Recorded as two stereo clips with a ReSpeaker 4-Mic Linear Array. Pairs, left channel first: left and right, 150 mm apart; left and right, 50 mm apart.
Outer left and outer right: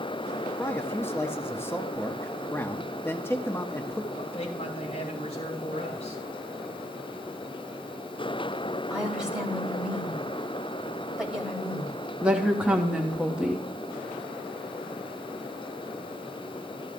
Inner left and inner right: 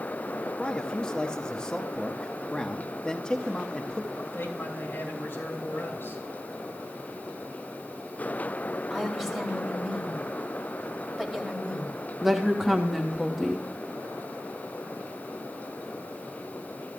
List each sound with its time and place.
0.6 s a man speaking: 15° left (ahead or behind), 0.9 m
4.1 s a man speaking: 45° left (ahead or behind), 6 m
8.9 s a woman speaking: 5° right (ahead or behind), 3.5 m
12.2 s a woman speaking: 5° right (ahead or behind), 1.2 m